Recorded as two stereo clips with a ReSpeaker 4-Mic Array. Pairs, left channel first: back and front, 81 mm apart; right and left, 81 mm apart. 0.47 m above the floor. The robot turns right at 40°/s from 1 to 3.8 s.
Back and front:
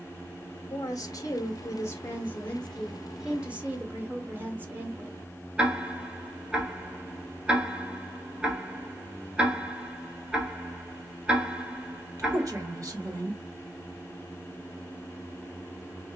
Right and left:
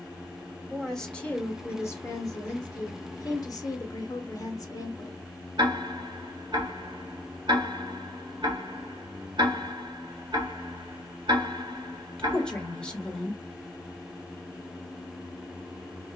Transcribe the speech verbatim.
Boris, too, with his friend Zelensky, came to see the Prehoverhans banquet. Torturing me, Chamberlain.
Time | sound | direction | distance
0.7 | a woman speaking | 170° right | 1.1 m
5.6 | ticking | 75° left | 1.3 m
12.2 | a woman speaking | 15° right | 1.4 m